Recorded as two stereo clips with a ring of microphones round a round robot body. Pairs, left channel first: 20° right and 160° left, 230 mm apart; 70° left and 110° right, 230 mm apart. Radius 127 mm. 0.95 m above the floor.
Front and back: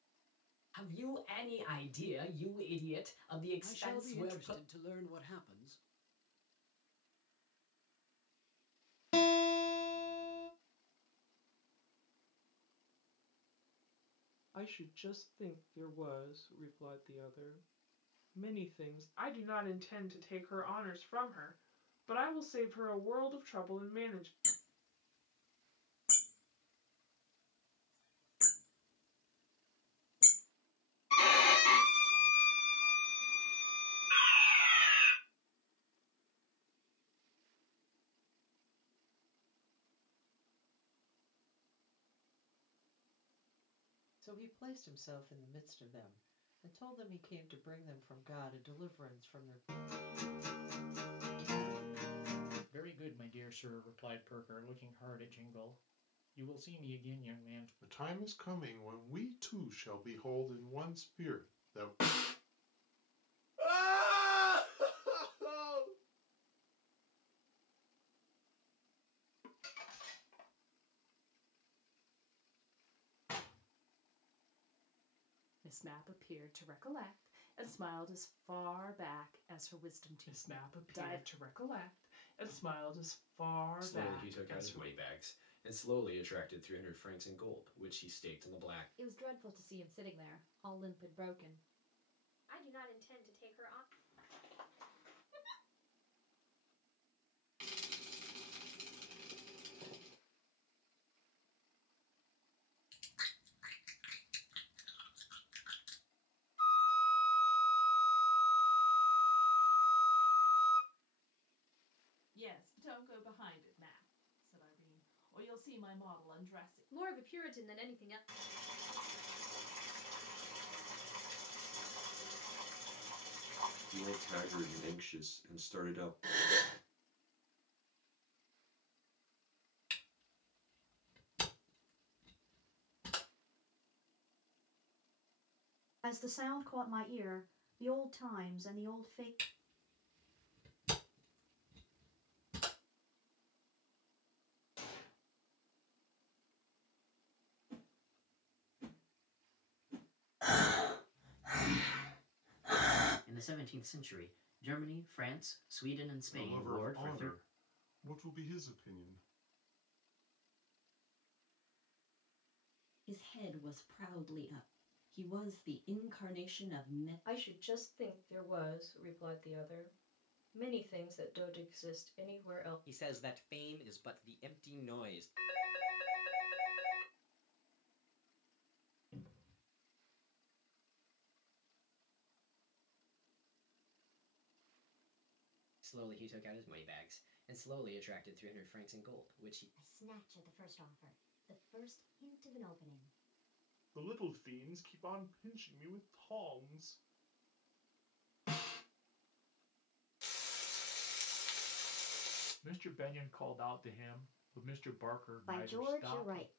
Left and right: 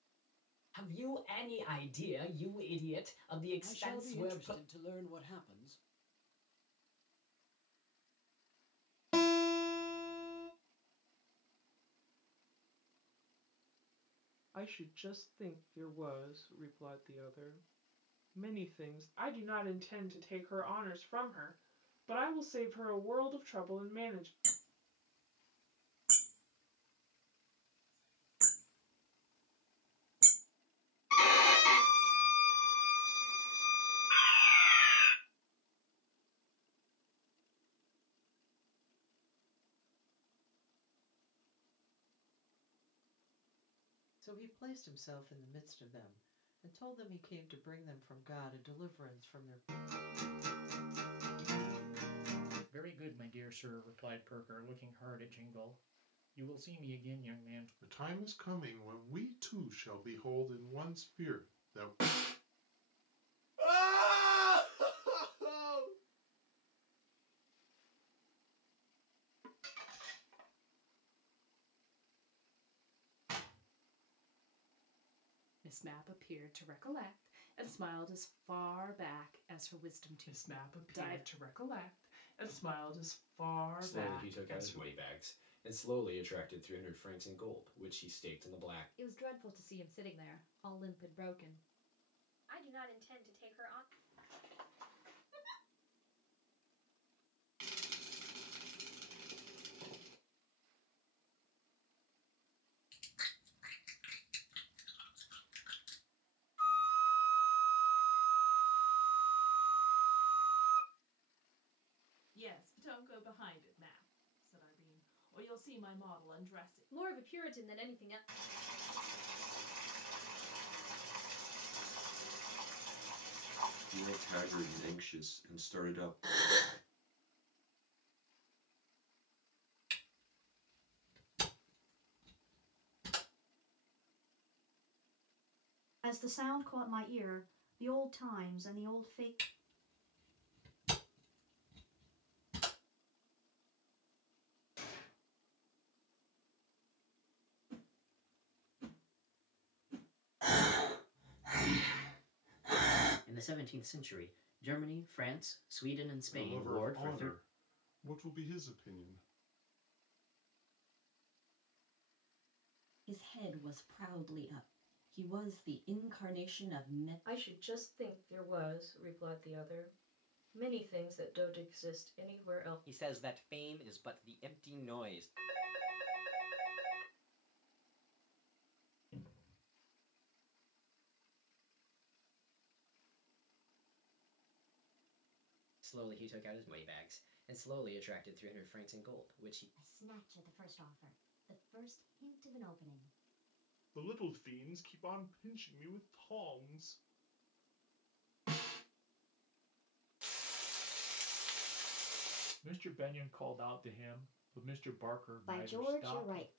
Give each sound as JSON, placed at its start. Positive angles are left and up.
{"t": 0.7, "sound": "a man speaking", "azimuth_deg": 5, "distance_m": 1.2}
{"t": 3.6, "sound": "a man speaking", "azimuth_deg": 5, "distance_m": 0.5}
{"t": 9.1, "sound": "a guitar", "azimuth_deg": -20, "distance_m": 0.5}
{"t": 14.5, "sound": "a woman speaking", "azimuth_deg": -35, "distance_m": 0.6}
{"t": 19.2, "sound": "a woman speaking", "azimuth_deg": -55, "distance_m": 0.8}
{"t": 24.4, "sound": "hammering", "azimuth_deg": -85, "distance_m": 0.8}
{"t": 31.1, "sound": "a violin", "azimuth_deg": 40, "distance_m": 0.7}
{"t": 34.1, "sound": "a fire alarm", "azimuth_deg": 125, "distance_m": 1.2}
{"t": 44.2, "sound": "a woman speaking", "azimuth_deg": 40, "distance_m": 0.8}
{"t": 49.7, "sound": "a guitar", "azimuth_deg": -105, "distance_m": 0.7}
{"t": 52.7, "sound": "a man speaking", "azimuth_deg": -75, "distance_m": 0.8}
{"t": 57.8, "sound": "a man speaking", "azimuth_deg": -110, "distance_m": 0.9}
{"t": 62.0, "sound": "a snare drum", "azimuth_deg": -75, "distance_m": 1.3}
{"t": 63.6, "sound": "crying", "azimuth_deg": -120, "distance_m": 1.2}
{"t": 69.4, "sound": "crumpling", "azimuth_deg": -75, "distance_m": 0.7}
{"t": 73.3, "sound": "knocking", "azimuth_deg": -105, "distance_m": 0.7}
{"t": 75.6, "sound": "a woman speaking", "azimuth_deg": -130, "distance_m": 0.7}
{"t": 80.3, "sound": "a woman speaking", "azimuth_deg": 30, "distance_m": 1.2}
{"t": 83.8, "sound": "a man speaking", "azimuth_deg": 5, "distance_m": 1.2}
{"t": 89.0, "sound": "a woman speaking", "azimuth_deg": 95, "distance_m": 0.5}
{"t": 92.5, "sound": "a woman speaking", "azimuth_deg": -85, "distance_m": 1.5}
{"t": 93.9, "sound": "footsteps", "azimuth_deg": -80, "distance_m": 1.5}
{"t": 95.3, "sound": "a giggle", "azimuth_deg": -155, "distance_m": 1.1}
{"t": 97.6, "sound": "frying", "azimuth_deg": -145, "distance_m": 1.2}
{"t": 102.9, "sound": "chewing", "azimuth_deg": 10, "distance_m": 0.7}
{"t": 106.6, "sound": "a flute", "azimuth_deg": -80, "distance_m": 1.7}
{"t": 112.3, "sound": "a woman speaking", "azimuth_deg": 45, "distance_m": 1.2}
{"t": 116.9, "sound": "a woman speaking", "azimuth_deg": 15, "distance_m": 1.1}
{"t": 118.3, "sound": "boiling", "azimuth_deg": -140, "distance_m": 1.3}
{"t": 123.9, "sound": "a man speaking", "azimuth_deg": -145, "distance_m": 1.2}
{"t": 126.2, "sound": "a gasp", "azimuth_deg": -175, "distance_m": 0.5}
{"t": 129.9, "sound": "a camera shutter", "azimuth_deg": -105, "distance_m": 1.1}
{"t": 136.0, "sound": "a woman speaking", "azimuth_deg": -125, "distance_m": 1.3}
{"t": 139.4, "sound": "a camera shutter", "azimuth_deg": -155, "distance_m": 1.1}
{"t": 144.8, "sound": "a gunshot", "azimuth_deg": 35, "distance_m": 0.8}
{"t": 147.7, "sound": "a whoosh", "azimuth_deg": -145, "distance_m": 1.2}
{"t": 150.4, "sound": "a gasp", "azimuth_deg": -115, "distance_m": 1.4}
{"t": 153.3, "sound": "a man speaking", "azimuth_deg": 25, "distance_m": 1.4}
{"t": 156.3, "sound": "a man speaking", "azimuth_deg": 20, "distance_m": 1.4}
{"t": 163.1, "sound": "a woman speaking", "azimuth_deg": -80, "distance_m": 1.7}
{"t": 167.2, "sound": "a woman speaking", "azimuth_deg": -75, "distance_m": 1.3}
{"t": 172.9, "sound": "a man speaking", "azimuth_deg": -30, "distance_m": 0.6}
{"t": 175.4, "sound": "a phone ringing", "azimuth_deg": -80, "distance_m": 1.6}
{"t": 179.1, "sound": "a cupboard door", "azimuth_deg": 80, "distance_m": 0.9}
{"t": 185.8, "sound": "a man speaking", "azimuth_deg": -155, "distance_m": 0.7}
{"t": 189.8, "sound": "a woman speaking", "azimuth_deg": -75, "distance_m": 1.6}
{"t": 193.9, "sound": "a man speaking", "azimuth_deg": 85, "distance_m": 0.7}
{"t": 198.5, "sound": "a snare drum", "azimuth_deg": -80, "distance_m": 1.7}
{"t": 200.2, "sound": "frying", "azimuth_deg": -30, "distance_m": 0.8}
{"t": 202.6, "sound": "a man speaking", "azimuth_deg": -55, "distance_m": 0.7}
{"t": 205.5, "sound": "a woman speaking", "azimuth_deg": 50, "distance_m": 0.6}